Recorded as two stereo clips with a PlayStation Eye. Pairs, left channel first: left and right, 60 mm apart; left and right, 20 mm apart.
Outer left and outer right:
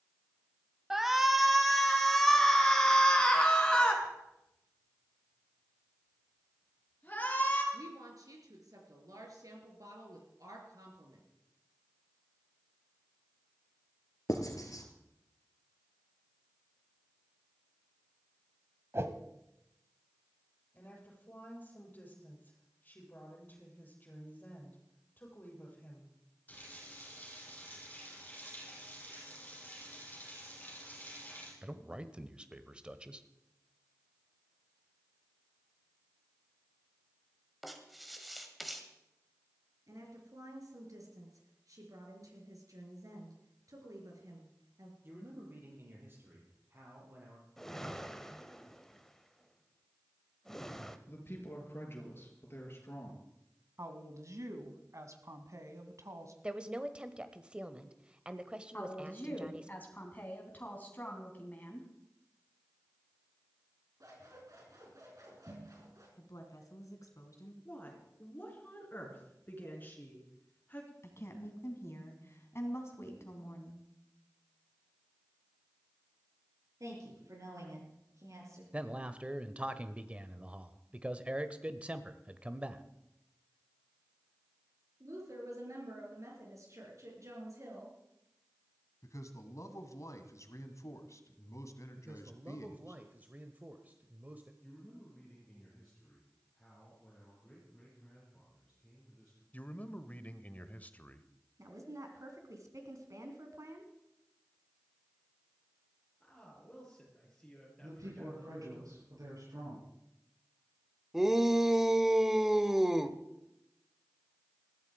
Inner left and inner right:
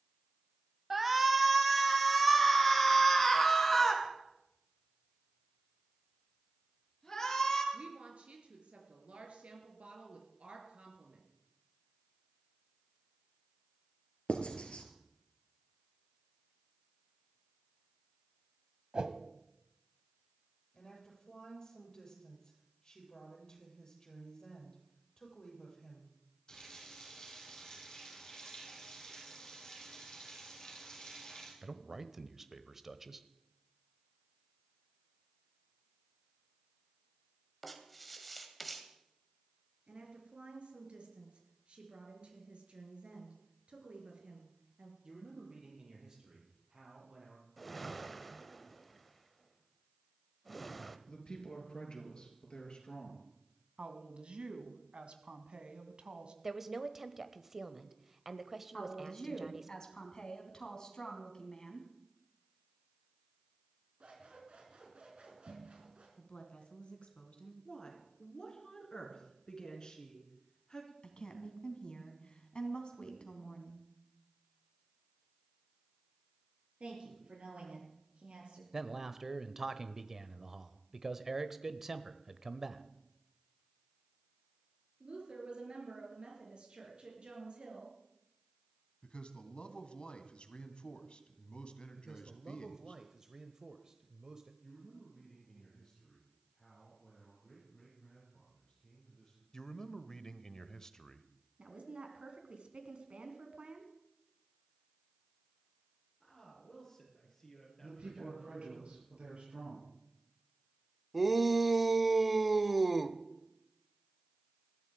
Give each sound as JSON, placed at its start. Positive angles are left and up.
{"t": 0.9, "sound": "a shout", "side_deg": -10, "distance_m": 2.5}
{"t": 7.7, "sound": "a woman speaking", "side_deg": -80, "distance_m": 4.5}
{"t": 14.3, "sound": "writing", "side_deg": 65, "distance_m": 2.5}
{"t": 18.9, "sound": "a whoosh", "side_deg": -45, "distance_m": 1.2}
{"t": 20.7, "sound": "a woman speaking", "side_deg": 30, "distance_m": 7.5}
{"t": 26.5, "sound": "a running tap", "side_deg": 30, "distance_m": 8.0}
{"t": 31.6, "sound": "a man speaking", "side_deg": -15, "distance_m": 1.0}
{"t": 37.6, "sound": "writing", "side_deg": 0, "distance_m": 2.0}
{"t": 39.9, "sound": "a woman speaking", "side_deg": -70, "distance_m": 4.5}
{"t": 45.0, "sound": "a man speaking", "side_deg": -40, "distance_m": 7.0}
{"t": 47.6, "sound": "a whoosh", "side_deg": 5, "distance_m": 0.9}
{"t": 51.1, "sound": "a man speaking", "side_deg": 40, "distance_m": 5.0}
{"t": 53.8, "sound": "a woman speaking", "side_deg": -60, "distance_m": 2.0}
{"t": 56.4, "sound": "a woman speaking", "side_deg": -15, "distance_m": 1.1}
{"t": 58.7, "sound": "a woman speaking", "side_deg": 30, "distance_m": 3.0}
{"t": 64.0, "sound": "scissors", "side_deg": -70, "distance_m": 5.0}
{"t": 66.2, "sound": "a woman speaking", "side_deg": 70, "distance_m": 3.0}
{"t": 67.7, "sound": "a woman speaking", "side_deg": 35, "distance_m": 4.5}
{"t": 71.0, "sound": "a woman speaking", "side_deg": 50, "distance_m": 3.0}
{"t": 76.8, "sound": "a woman speaking", "side_deg": -65, "distance_m": 8.0}
{"t": 78.7, "sound": "a man speaking", "side_deg": -20, "distance_m": 1.0}
{"t": 85.0, "sound": "a woman speaking", "side_deg": -60, "distance_m": 5.5}
{"t": 89.0, "sound": "a man speaking", "side_deg": 60, "distance_m": 1.8}
{"t": 92.0, "sound": "a man speaking", "side_deg": -30, "distance_m": 1.2}
{"t": 94.6, "sound": "a man speaking", "side_deg": 10, "distance_m": 7.0}
{"t": 99.5, "sound": "a man speaking", "side_deg": 25, "distance_m": 0.9}
{"t": 101.6, "sound": "a woman speaking", "side_deg": -65, "distance_m": 2.5}
{"t": 106.2, "sound": "a man speaking", "side_deg": 15, "distance_m": 8.5}
{"t": 107.8, "sound": "a man speaking", "side_deg": -80, "distance_m": 8.0}
{"t": 111.1, "sound": "a shout", "side_deg": -5, "distance_m": 0.9}